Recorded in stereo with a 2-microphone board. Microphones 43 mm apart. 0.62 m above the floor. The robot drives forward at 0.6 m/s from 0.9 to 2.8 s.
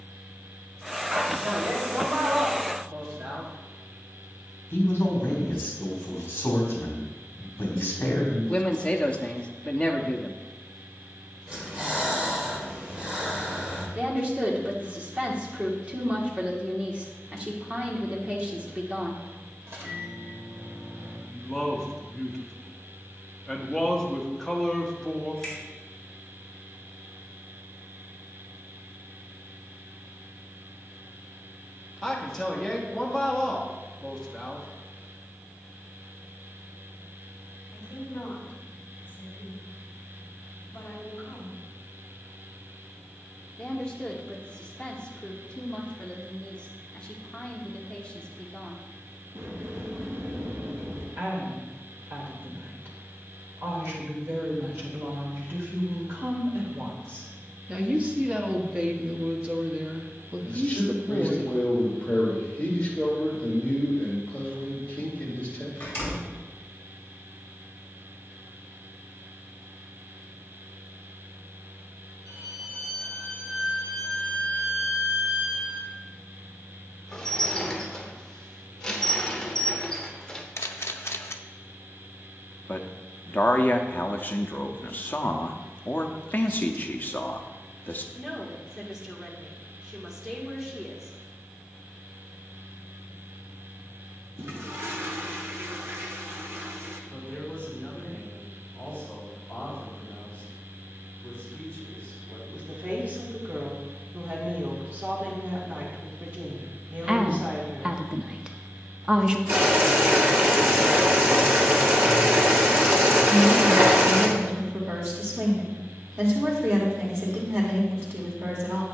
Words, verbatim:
He was already a skillful swordsman, but he spared him. Women say those things, but never do them. They understood, but the suspense proved too much for little Eunice, and she pined with impatience to be gone. He loved the beautiful, and was with color form. I can tell you ain't one mile off, boasted Alf. I think not, said he, but I will come. They understood, but the suspense proved too much for little Eunice, and she pined with impatience to be gone. And, added the knight, I shall be very much obliged if you will come at once. Now you see that old babe in the woods over there? Well, he's the boy over the prairie. He discovered a new and puzzling kink in his temper. But Darya Alexandrovna saw, or fancied she saw, this. No, said Mister Redwing. She must stay where she is. But there was another name, also oddly pronounced. We're speechless. What was the face of the girl who had kneeled, sobbing that night with Virginia, kneeling beside her? Added the knight, I shall. Birds to swing them. And two or three other things that didn't have anything to do with birds at all.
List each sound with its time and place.
1.1 s a man speaking: 75° right (ahead or behind), 2.5 m; by 3.5 s 70° right (ahead or behind), 3 m
4.7 s a man speaking: 55° left (ahead or behind), 3.5 m
8.5 s a man speaking: 25° left (ahead or behind), 0.9 m
11.5 s breathing: 25° right (ahead or behind), 2.5 m
13.9 s a woman speaking: 30° right (ahead or behind), 1.5 m
19.7 s a microwave: 65° right (ahead or behind), 2.5 m
21.3 s a man speaking: 5° left (ahead or behind), 1.2 m
25.4 s a finger snap: 15° left (ahead or behind), 4 m
32.0 s a man speaking: 5° left (ahead or behind), 1.1 m
37.7 s a woman speaking: 50° left (ahead or behind), 3 m
43.6 s a woman speaking: 25° left (ahead or behind), 1.2 m
49.4 s a sliding door: 80° right, 2.5 m
51.2 s a woman speaking: 60° right (ahead or behind), 2.5 m
57.7 s a woman speaking: 30° right (ahead or behind), 1.0 m
60.5 s a man speaking: 30° left (ahead or behind), 2.5 m
65.8 s a door slam: 30° left (ahead or behind), 2.5 m
72.3 s a violin: 5° left (ahead or behind), 2.5 m
77.1 s dishes clattering: 15° left (ahead or behind), 1.1 m
80.6 s a camera shutter: 75° left (ahead or behind), 0.5 m
82.7 s a man speaking: 45° left (ahead or behind), 0.7 m
88.2 s a woman speaking: 5° right (ahead or behind), 1.7 m
94.4 s a toilet flushing: 70° right (ahead or behind), 1.0 m
97.1 s a man speaking: 30° left (ahead or behind), 4 m
102.5 s a woman speaking: 40° right (ahead or behind), 1.8 m
107.1 s a woman speaking: 20° right (ahead or behind), 0.6 m
109.5 s boiling: 65° right (ahead or behind), 2.5 m
113.3 s a woman speaking: 55° right (ahead or behind), 2 m